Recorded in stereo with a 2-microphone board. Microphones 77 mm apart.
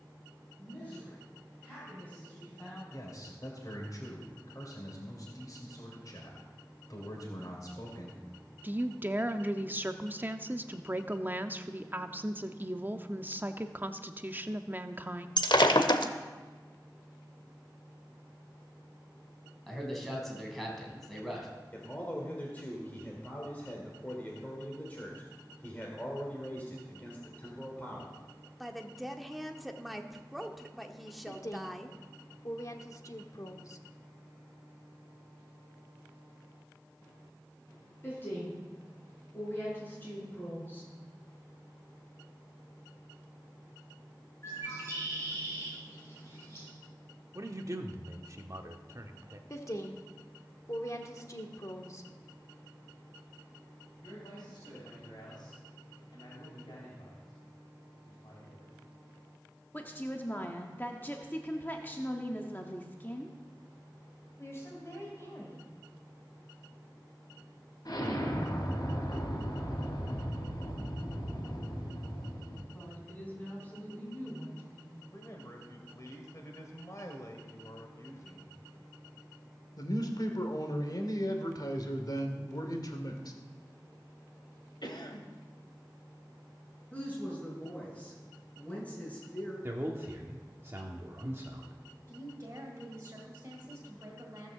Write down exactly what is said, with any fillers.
Yes, that's very true. Carson is a most decent sort of chap. The words were not spoken. Do you dare, under these circumstances, to break a lance for the absence of evil from the psychic constitution of mankind? I heard the shouts of their captain as they rushed. If although hitherto he had bowed his head before the authority of the church, he had already raised it against the temporal power. By the dead hands at my throat, but he shall die. Orientis Pros. fifteen. Orientis Pros. What are you doing to me? She muttered, turning pale. fifteen. Orientis Pros. Your advice is good, my dear Alice, and I will be that advice. Which do you admire, that gypsy complexion or Lena's lovely skin? We are so very pale. But it is absolutely new. Remember, if you please, that it is my lake you are abusing. The newspaper owner and the advertiser then were intermixed. Whose was the voice? Whence his fear? Their old theory, sound or unsound. Do you dare, under these circumstances, to break a lamp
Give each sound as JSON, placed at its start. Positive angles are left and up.
{"t": 0.6, "sound": "a man speaking", "side_deg": 20, "distance_m": 4.5}
{"t": 2.9, "sound": "a man speaking", "side_deg": 45, "distance_m": 2.5}
{"t": 8.6, "sound": "a woman speaking", "side_deg": -25, "distance_m": 0.6}
{"t": 15.4, "sound": "breaking glass", "side_deg": 75, "distance_m": 0.9}
{"t": 19.7, "sound": "a man speaking", "side_deg": 5, "distance_m": 3.5}
{"t": 21.7, "sound": "a man speaking", "side_deg": 25, "distance_m": 1.9}
{"t": 28.6, "sound": "a woman speaking", "side_deg": 0, "distance_m": 1.1}
{"t": 31.3, "sound": "a woman speaking", "side_deg": 45, "distance_m": 1.1}
{"t": 38.0, "sound": "a woman speaking", "side_deg": 30, "distance_m": 7.0}
{"t": 44.4, "sound": "a bird", "side_deg": 35, "distance_m": 4.5}
{"t": 47.4, "sound": "a man speaking", "side_deg": -45, "distance_m": 1.2}
{"t": 49.5, "sound": "a woman speaking", "side_deg": 40, "distance_m": 1.5}
{"t": 54.0, "sound": "a man speaking", "side_deg": 65, "distance_m": 4.0}
{"t": 59.7, "sound": "a woman speaking", "side_deg": 25, "distance_m": 1.2}
{"t": 64.4, "sound": "a woman speaking", "side_deg": 35, "distance_m": 3.5}
{"t": 67.8, "sound": "an explosion", "side_deg": 55, "distance_m": 3.0}
{"t": 72.7, "sound": "a woman speaking", "side_deg": 25, "distance_m": 4.5}
{"t": 75.1, "sound": "a man speaking", "side_deg": 40, "distance_m": 2.5}
{"t": 79.8, "sound": "a man speaking", "side_deg": 55, "distance_m": 1.9}
{"t": 84.8, "sound": "a cough", "side_deg": 70, "distance_m": 2.0}
{"t": 86.9, "sound": "a woman speaking", "side_deg": 20, "distance_m": 6.5}
{"t": 89.6, "sound": "a man speaking", "side_deg": -35, "distance_m": 1.3}
{"t": 92.1, "sound": "a woman speaking", "side_deg": -40, "distance_m": 2.5}